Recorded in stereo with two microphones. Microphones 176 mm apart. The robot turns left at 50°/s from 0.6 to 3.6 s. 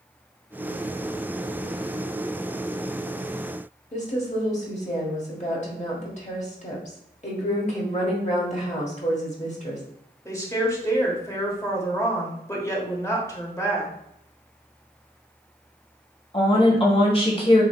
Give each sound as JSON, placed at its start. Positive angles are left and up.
{"t": 3.9, "sound": "a woman speaking", "side_deg": 45, "distance_m": 1.3}
{"t": 10.2, "sound": "a woman speaking", "side_deg": 15, "distance_m": 1.2}
{"t": 16.3, "sound": "a woman speaking", "side_deg": 35, "distance_m": 1.2}